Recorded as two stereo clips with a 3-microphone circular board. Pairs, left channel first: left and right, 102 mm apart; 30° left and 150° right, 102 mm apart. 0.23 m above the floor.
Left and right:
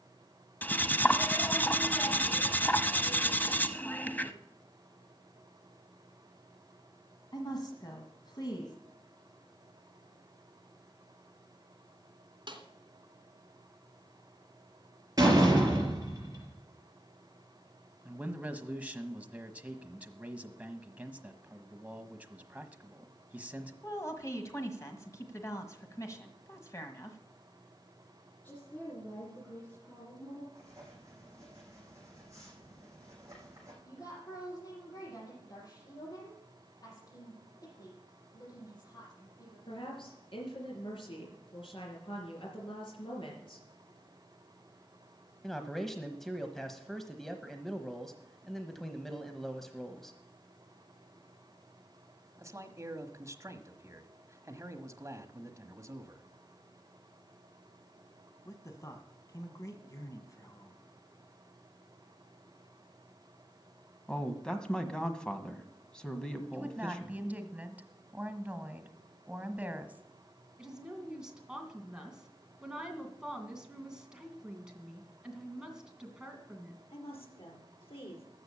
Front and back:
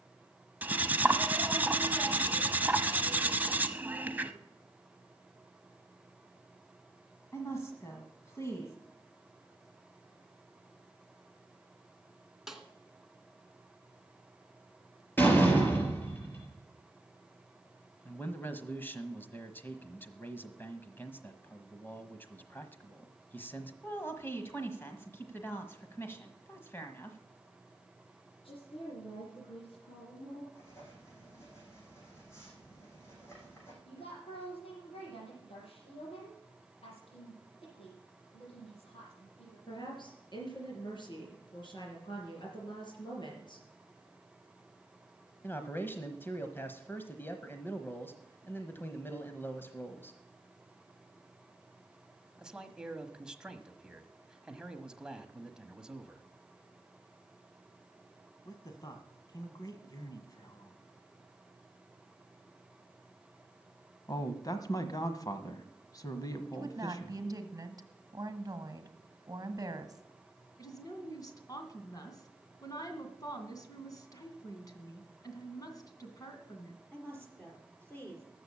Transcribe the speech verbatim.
I must go, please. And when the resolution was there taken to raise a bank against that part of the wall which was practicable, he sent... Well, I'll pay you twenty cents and keep the balance for commission. That's fair enough. Just really like the bridge problem. You got Colonel's name engraved on it, Darshfield, asking thickly, licking his hot beard. Perhaps infinite mercy will shine upon you at the last moment. In operation, the material passed first to the upper and middle rolls, and then between the middle and lowest rolls. A slight air of constraint appeared, and Harry was glad when the dinner was over. With the thought came a great yearning for home. Oh, that's my godfather, Sir Leopold Fisher. You would not be indignant, or annoyed, or embarrassed. It is no use talking thus. When I am of Fawn, this room is stifling to me, and I must depart from it. I must go, please.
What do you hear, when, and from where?
0.6 s cutlery clinking: 150° left, 0.7 m
7.3 s a woman speaking: 75° left, 1.8 m
12.5 s a snare drum: 65° right, 1.7 m
15.2 s a door slam: 40° right, 4.5 m
18.1 s a man speaking: 25° right, 1.2 m
23.8 s a woman speaking: 70° left, 1.5 m
28.4 s a woman speaking: 20° left, 4 m
30.5 s writing: 35° right, 7.5 m
33.9 s a woman speaking: 45° left, 5.5 m
39.7 s a woman speaking: 65° left, 4 m
45.4 s a man speaking: 10° left, 1.0 m
52.4 s a man speaking: 75° right, 1.2 m
58.5 s a man speaking: 55° left, 1.7 m
64.1 s a man speaking: 10° left, 1.4 m
66.5 s a woman speaking: 155° right, 1.3 m
70.6 s a woman speaking: 10° right, 2.5 m
76.9 s a woman speaking: 105° left, 5 m